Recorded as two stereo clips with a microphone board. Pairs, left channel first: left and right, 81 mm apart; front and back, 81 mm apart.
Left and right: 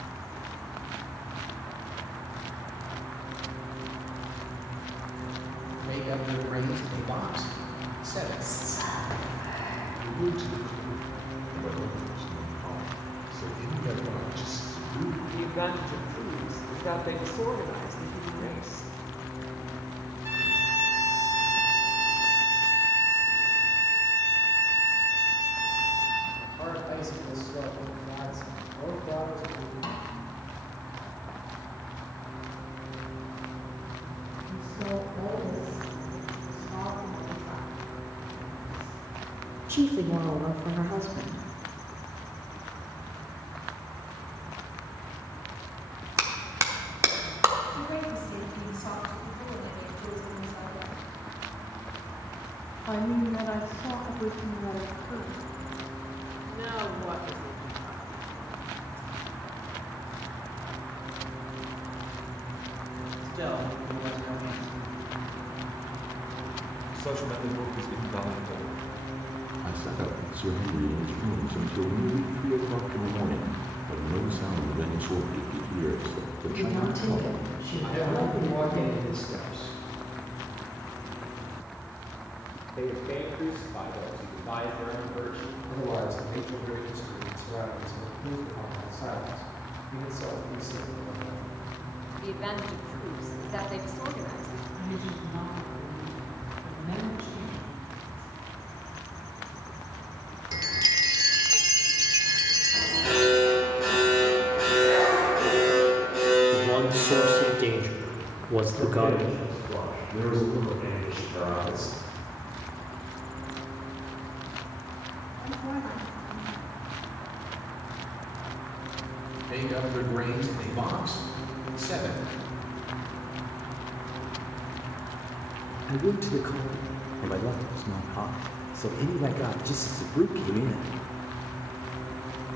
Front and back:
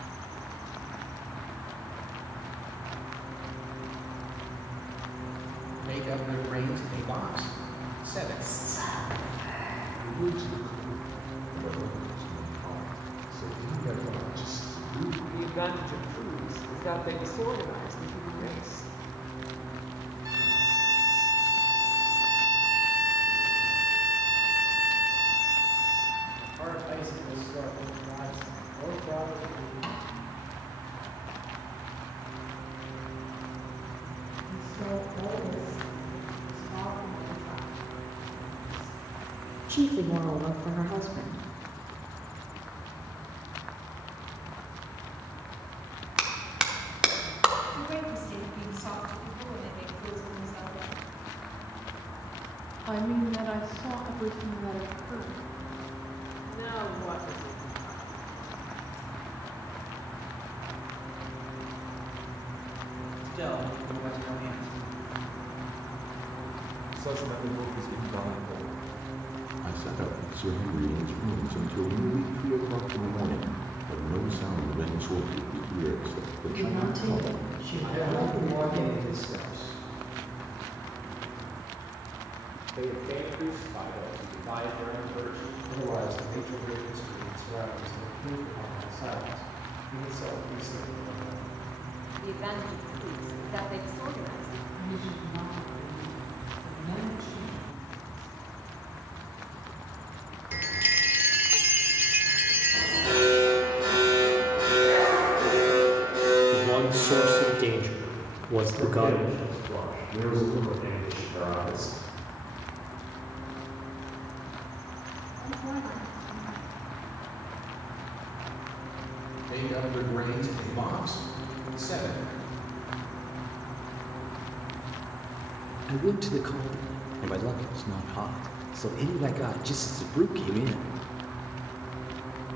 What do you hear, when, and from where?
5.9 s a man speaking: 110° right, 1.8 m
8.4 s whispering: 115° left, 3 m
10.0 s a man speaking: straight behind, 1.5 m
15.3 s a woman speaking: 45° left, 1.3 m
20.2 s a violin: 145° right, 3 m
26.4 s a man speaking: 115° left, 3 m
29.8 s a snare drum: 90° left, 1.6 m
34.5 s a woman speaking: 165° right, 4.5 m
39.7 s a woman speaking: 135° right, 1.0 m
46.2 s a clap: 105° right, 1.0 m
47.7 s a woman speaking: 95° left, 3 m
52.9 s a woman speaking: 85° left, 0.9 m
56.5 s a woman speaking: 40° right, 1.6 m
63.2 s a woman speaking: 115° right, 3 m
66.9 s a man speaking: 170° left, 1.4 m
69.6 s a man speaking: 140° right, 1.0 m
76.5 s a woman speaking: 145° left, 5 m
77.8 s a man speaking: 165° left, 1.4 m
82.8 s a man speaking: 150° left, 1.2 m
85.7 s a man speaking: 140° left, 3.5 m
92.2 s a woman speaking: 165° left, 1.0 m
94.8 s a woman speaking: 150° right, 3 m
100.5 s a chime: 115° right, 0.5 m
102.7 s an alarm: 175° left, 3 m
106.5 s a man speaking: 135° right, 0.8 m
108.8 s a man speaking: 175° left, 4.5 m
115.4 s a woman speaking: 150° left, 4 m
119.5 s a man speaking: 15° right, 2.5 m
125.9 s a man speaking: 85° left, 0.7 m